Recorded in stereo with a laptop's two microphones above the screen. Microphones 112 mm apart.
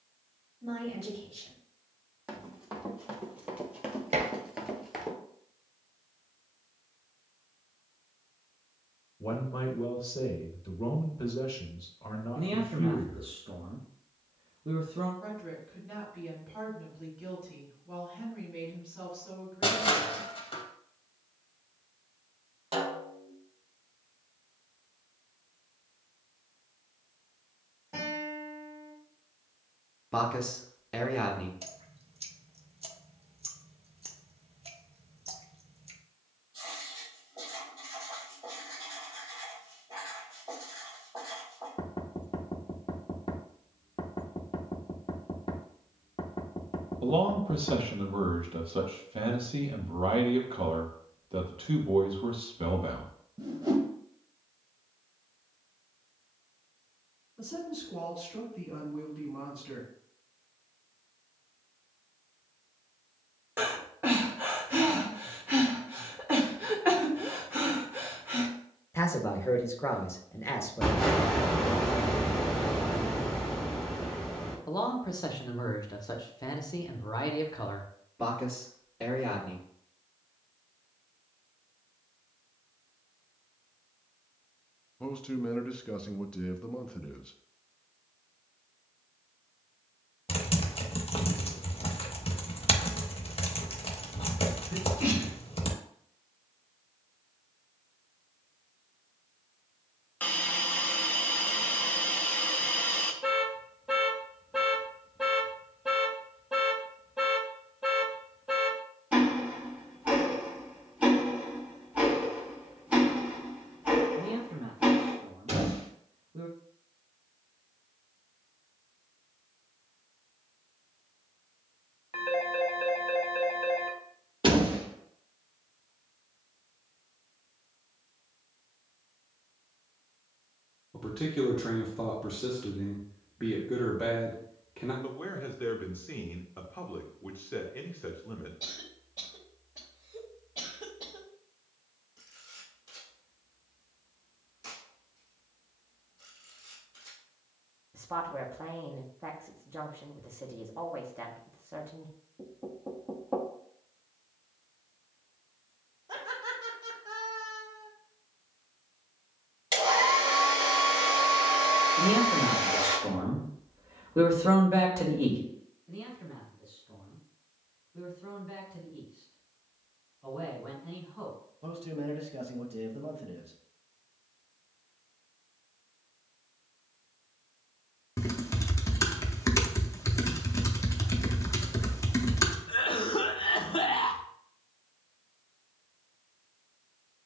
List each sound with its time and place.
0.6 s a woman speaking: 65° right (ahead or behind), 2 m
2.3 s running footsteps: 10° right (ahead or behind), 2.5 m; by 5.1 s centre (ahead or behind), 1.2 m
4.1 s dishes clattering: 80° right, 0.6 m
9.2 s a man speaking: 35° left (ahead or behind), 0.7 m
12.3 s a man speaking: 55° right (ahead or behind), 0.9 m
15.2 s a woman speaking: 10° right (ahead or behind), 2.5 m
19.6 s crushing: 50° left (ahead or behind), 1.0 m
22.7 s a snare drum: 65° right (ahead or behind), 1.6 m
27.9 s a guitar: 25° right (ahead or behind), 2.5 m
30.1 s a man speaking: 5° left (ahead or behind), 0.8 m
31.6 s dripping: 65° right (ahead or behind), 0.5 m
36.5 s writing: 45° right (ahead or behind), 2.5 m
41.8 s knocking: 45° left (ahead or behind), 0.6 m
47.0 s a man speaking: 55° right (ahead or behind), 1.1 m
53.4 s a whoosh: 35° right (ahead or behind), 1.0 m
57.4 s a man speaking: 10° right (ahead or behind), 2.5 m
63.6 s breathing: 20° right (ahead or behind), 1.2 m
68.9 s a man speaking: 25° left (ahead or behind), 0.7 m
70.8 s an explosion: 5° left (ahead or behind), 0.8 m
74.7 s a man speaking: 35° left (ahead or behind), 0.7 m
78.2 s a man speaking: 10° right (ahead or behind), 1.8 m
85.0 s a man speaking: 10° left (ahead or behind), 0.6 m
90.3 s typing on a keyboard: 60° left (ahead or behind), 0.6 m
94.7 s a sneeze: 20° right (ahead or behind), 2.5 m
100.2 s a hiss: 15° left (ahead or behind), 0.6 m
103.2 s an alarm: 5° right (ahead or behind), 0.8 m
109.1 s ticking: 10° right (ahead or behind), 1.5 m
114.2 s a man speaking: 60° right (ahead or behind), 0.8 m
115.5 s a door slam: 70° right (ahead or behind), 1.7 m
122.1 s a phone ringing: 70° left (ahead or behind), 0.8 m
124.4 s a door slam: 50° right (ahead or behind), 0.8 m
130.9 s a man speaking: 5° left (ahead or behind), 0.7 m
135.0 s a man speaking: 15° left (ahead or behind), 1.0 m
138.6 s a cough: 30° right (ahead or behind), 2 m
142.2 s a camera shutter: 40° right (ahead or behind), 3 m
147.9 s a woman speaking: 20° right (ahead or behind), 0.8 m
152.4 s knocking: 10° right (ahead or behind), 0.8 m
156.1 s laughter: 40° right (ahead or behind), 1.9 m
159.7 s a hair dryer: 45° right (ahead or behind), 1.9 m
162.0 s a man speaking: 25° right (ahead or behind), 2.0 m
165.9 s a man speaking: 10° right (ahead or behind), 2.5 m
171.6 s a man speaking: 65° right (ahead or behind), 1.0 m
178.2 s typing on a keyboard: 25° left (ahead or behind), 0.6 m
182.7 s a cough: 50° left (ahead or behind), 0.6 m